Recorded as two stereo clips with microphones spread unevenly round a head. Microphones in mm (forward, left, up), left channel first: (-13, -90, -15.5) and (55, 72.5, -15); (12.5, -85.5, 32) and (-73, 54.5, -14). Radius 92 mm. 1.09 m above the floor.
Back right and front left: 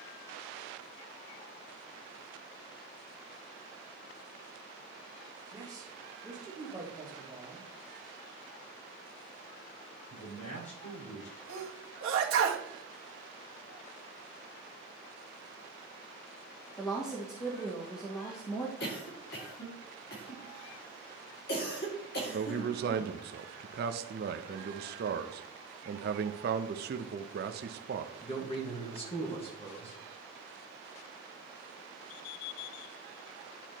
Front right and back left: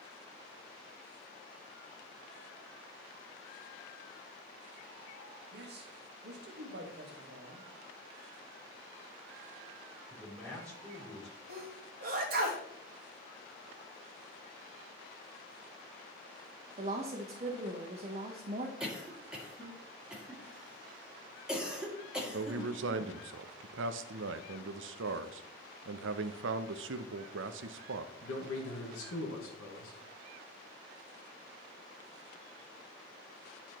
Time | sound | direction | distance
5.5 | a man speaking | 140° left | 1.6 m
10.1 | a man speaking | 145° right | 3 m
11.5 | a sneeze | 90° left | 1.6 m
16.8 | a woman speaking | 170° left | 1.0 m
18.8 | a cough | 155° right | 2 m
22.3 | a man speaking | 110° left | 0.6 m
28.2 | a man speaking | 55° right | 1.5 m